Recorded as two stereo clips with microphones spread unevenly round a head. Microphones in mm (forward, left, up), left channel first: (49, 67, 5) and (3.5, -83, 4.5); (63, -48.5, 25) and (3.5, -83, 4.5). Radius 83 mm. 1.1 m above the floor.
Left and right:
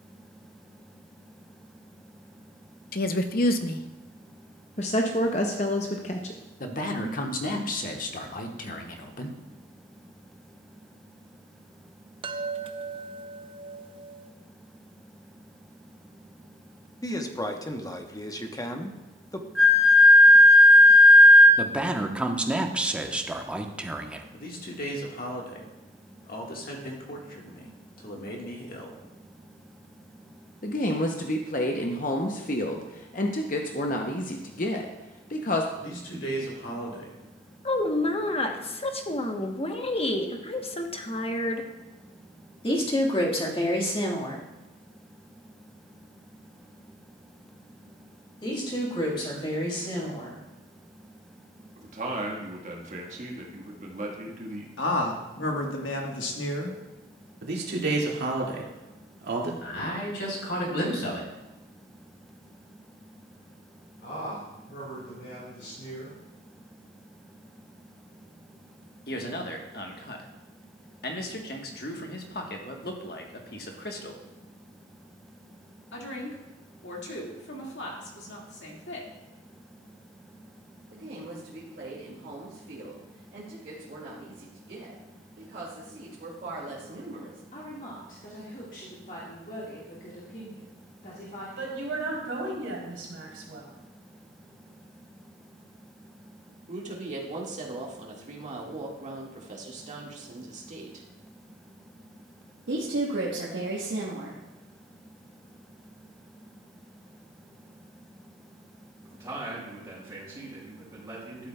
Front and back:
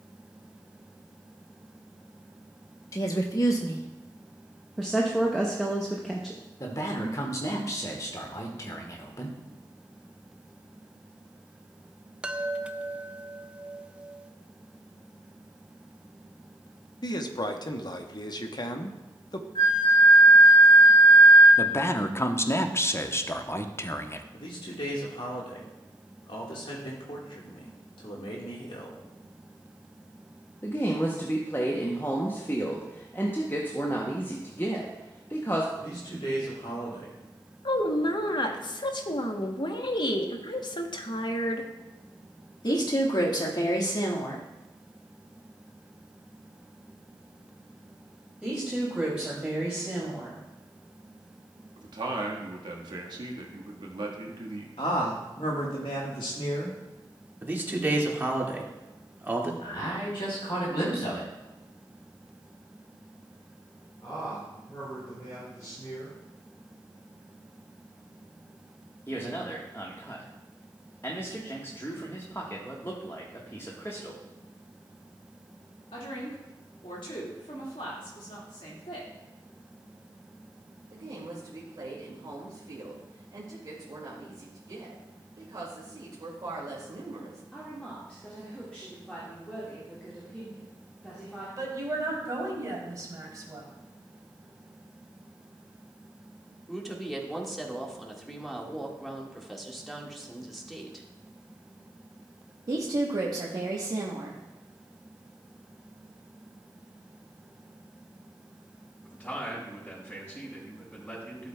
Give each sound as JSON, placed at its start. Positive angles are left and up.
{"t": 2.9, "sound": "a woman speaking", "azimuth_deg": 90, "distance_m": 0.6}
{"t": 4.8, "sound": "a woman speaking", "azimuth_deg": 125, "distance_m": 0.6}
{"t": 6.6, "sound": "a man speaking", "azimuth_deg": 90, "distance_m": 1.0}
{"t": 12.2, "sound": "a chime", "azimuth_deg": -65, "distance_m": 0.5}
{"t": 17.0, "sound": "a man speaking", "azimuth_deg": 5, "distance_m": 0.9}
{"t": 19.6, "sound": "a flute", "azimuth_deg": 55, "distance_m": 1.6}
{"t": 21.6, "sound": "a man speaking", "azimuth_deg": -25, "distance_m": 0.8}
{"t": 24.3, "sound": "a man speaking", "azimuth_deg": 45, "distance_m": 1.6}
{"t": 30.6, "sound": "a woman speaking", "azimuth_deg": 105, "distance_m": 0.6}
{"t": 35.8, "sound": "a man speaking", "azimuth_deg": 80, "distance_m": 3.0}
{"t": 37.6, "sound": "a woman speaking", "azimuth_deg": 20, "distance_m": 1.0}
{"t": 42.6, "sound": "a woman speaking", "azimuth_deg": 15, "distance_m": 1.8}
{"t": 48.4, "sound": "a woman speaking", "azimuth_deg": 135, "distance_m": 2.0}
{"t": 51.8, "sound": "a man speaking", "azimuth_deg": -160, "distance_m": 1.5}
{"t": 54.8, "sound": "a man speaking", "azimuth_deg": 75, "distance_m": 1.4}
{"t": 57.4, "sound": "a man speaking", "azimuth_deg": -90, "distance_m": 2.0}
{"t": 59.6, "sound": "a man speaking", "azimuth_deg": 70, "distance_m": 3.5}
{"t": 64.0, "sound": "a man speaking", "azimuth_deg": 95, "distance_m": 4.5}
{"t": 69.1, "sound": "a man speaking", "azimuth_deg": 105, "distance_m": 1.2}
{"t": 75.9, "sound": "a woman speaking", "azimuth_deg": 65, "distance_m": 2.0}
{"t": 80.9, "sound": "a woman speaking", "azimuth_deg": -145, "distance_m": 2.0}
{"t": 87.5, "sound": "a woman speaking", "azimuth_deg": 120, "distance_m": 1.6}
{"t": 91.6, "sound": "a woman speaking", "azimuth_deg": -120, "distance_m": 3.0}
{"t": 96.7, "sound": "a woman speaking", "azimuth_deg": -65, "distance_m": 1.8}
{"t": 102.7, "sound": "a woman speaking", "azimuth_deg": -125, "distance_m": 1.2}
{"t": 109.0, "sound": "a man speaking", "azimuth_deg": -45, "distance_m": 4.0}